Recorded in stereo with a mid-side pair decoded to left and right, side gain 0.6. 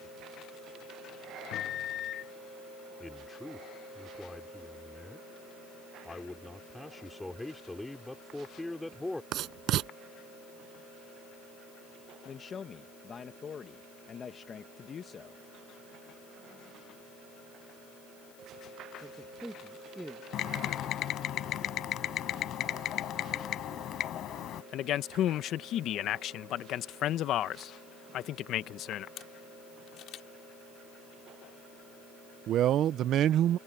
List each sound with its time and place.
1.5 s a microwave: 55° left
3.0 s a man speaking: 10° left
9.3 s writing: 60° right
12.2 s a man speaking: 35° left
19.0 s a man speaking: 5° right
20.3 s typing on a keyboard: 55° left
24.7 s a man speaking: 55° left
29.2 s a camera shutter: 55° left
32.5 s a man speaking: 55° right